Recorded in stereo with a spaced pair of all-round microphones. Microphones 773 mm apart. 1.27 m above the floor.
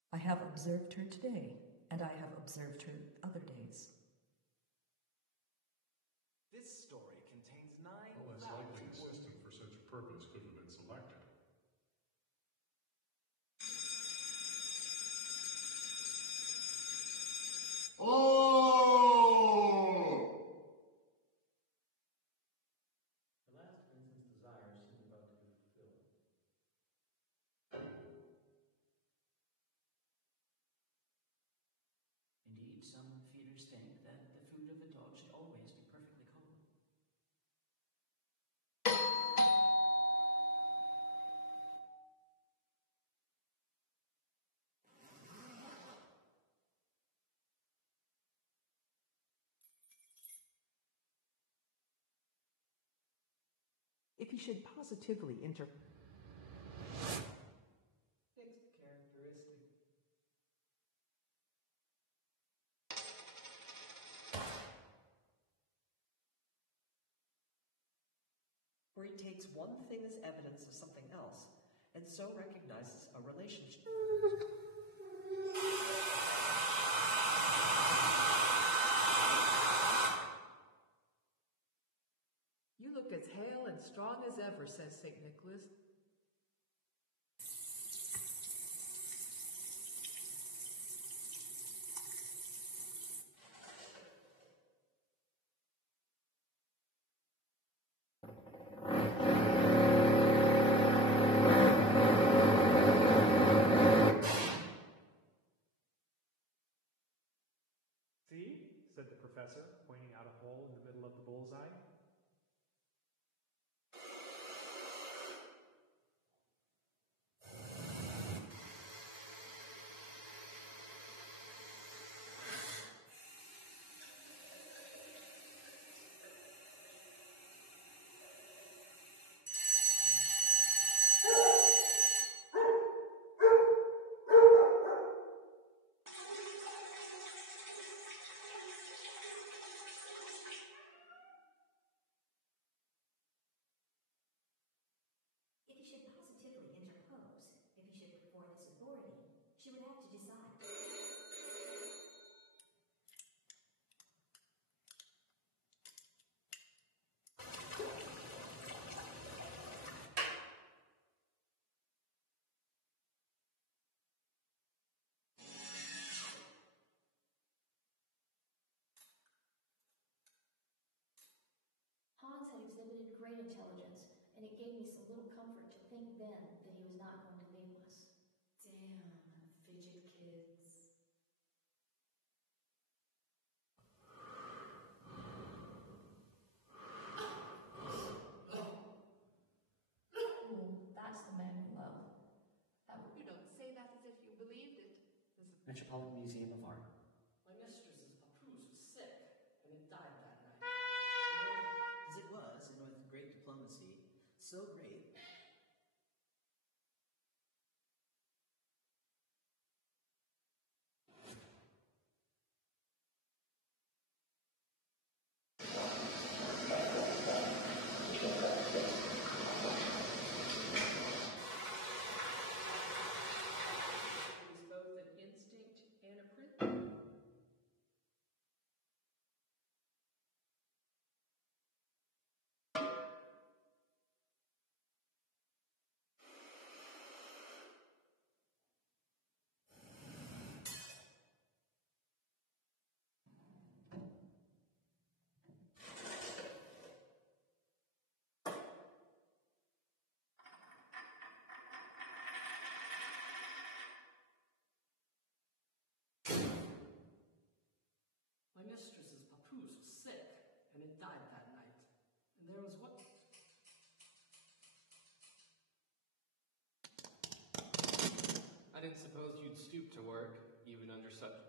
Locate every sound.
0.1 s a woman speaking: 30° right (ahead or behind), 0.7 m
6.5 s a man speaking: 70° right (ahead or behind), 1.2 m
8.1 s a man speaking: 60° right (ahead or behind), 1.9 m
13.6 s a bell: 70° left (ahead or behind), 0.7 m
18.0 s a shout: 20° left (ahead or behind), 1.3 m
23.5 s a man speaking: 45° right (ahead or behind), 3.5 m
27.7 s a piano: 50° right (ahead or behind), 3 m
32.5 s a man speaking: 50° right (ahead or behind), 1.9 m
38.9 s a doorbell: 65° left (ahead or behind), 0.9 m
44.8 s a zipper: 10° right (ahead or behind), 1.3 m
49.6 s keys jangling: 5° right (ahead or behind), 0.5 m
54.2 s a woman speaking: 70° left (ahead or behind), 0.5 m
55.8 s a whoosh: 55° right (ahead or behind), 0.6 m
58.4 s a man speaking: 60° right (ahead or behind), 2.5 m
62.9 s a dropped coin: 25° right (ahead or behind), 0.9 m
64.3 s a gunshot: 65° right (ahead or behind), 1.3 m
69.0 s a man speaking: 50° left (ahead or behind), 1.1 m
73.9 s laughter: 15° right (ahead or behind), 0.6 m
75.5 s a hair dryer: 60° right (ahead or behind), 2.5 m
82.8 s a woman speaking: 20° left (ahead or behind), 0.6 m
87.4 s a running tap: 30° right (ahead or behind), 0.6 m
93.3 s cutlery clinking: 35° right (ahead or behind), 5 m
98.2 s a drill: 10° left (ahead or behind), 0.6 m
104.2 s an explosion: 80° right, 1.8 m
108.3 s a man speaking: 75° right (ahead or behind), 0.9 m
113.9 s breathing: 55° right (ahead or behind), 1.7 m
118.5 s a buzzer: 25° right (ahead or behind), 3 m
123.1 s a running tap: 30° right (ahead or behind), 5 m
129.5 s a fire alarm: 10° right (ahead or behind), 1.4 m
131.2 s a dog barking: 30° left (ahead or behind), 3 m
136.1 s dripping: 25° right (ahead or behind), 1.4 m
140.7 s a cat meowing: 15° right (ahead or behind), 4 m
145.7 s a woman speaking: 35° right (ahead or behind), 3 m
150.6 s a phone ringing: 20° left (ahead or behind), 3.5 m
152.6 s crushing: 45° left (ahead or behind), 0.5 m
157.4 s a bird: 60° left (ahead or behind), 1.1 m
160.2 s a clap: 55° right (ahead or behind), 1.0 m
165.4 s a zipper: 30° right (ahead or behind), 1.2 m
169.0 s a camera shutter: 55° right (ahead or behind), 1.7 m
172.2 s a woman speaking: 10° right (ahead or behind), 3 m
178.6 s a woman speaking: 15° right (ahead or behind), 4.5 m
183.8 s breathing: 5° left (ahead or behind), 3 m
187.2 s crying: 70° right (ahead or behind), 3 m
190.4 s a woman speaking: 40° right (ahead or behind), 3 m
193.2 s a woman speaking: 70° right (ahead or behind), 1.4 m
195.7 s a man speaking: 35° left (ahead or behind), 1.3 m
197.4 s a man speaking: 5° left (ahead or behind), 4.5 m
200.6 s a trumpet: 15° left (ahead or behind), 1.9 m
202.0 s a man speaking: 25° left (ahead or behind), 1.5 m
205.1 s a cat meowing: 60° right (ahead or behind), 3 m
211.1 s a whoosh: 10° right (ahead or behind), 1.0 m
215.6 s boiling: 15° left (ahead or behind), 5 m
221.4 s frying: 15° right (ahead or behind), 3.5 m
224.4 s a woman speaking: 15° right (ahead or behind), 2.5 m
226.6 s a piano: centre (ahead or behind), 0.6 m
232.8 s a snare drum: 35° left (ahead or behind), 2 m
236.2 s breathing: 20° left (ahead or behind), 4.5 m
240.7 s dishes clattering: 30° left (ahead or behind), 3 m
243.3 s a sliding door: 20° right (ahead or behind), 0.7 m
245.8 s cutlery clinking: 25° left (ahead or behind), 3.5 m
248.4 s a thud: 5° left (ahead or behind), 2.5 m
250.4 s a dropped coin: 40° right (ahead or behind), 1.7 m
256.2 s a camera shutter: 70° right (ahead or behind), 2.5 m
258.6 s a man speaking: 20° left (ahead or behind), 1.7 m
263.0 s scissors: 10° right (ahead or behind), 5 m
266.8 s tape being pulled: 70° right (ahead or behind), 0.7 m
268.7 s a man speaking: 70° right (ahead or behind), 1.2 m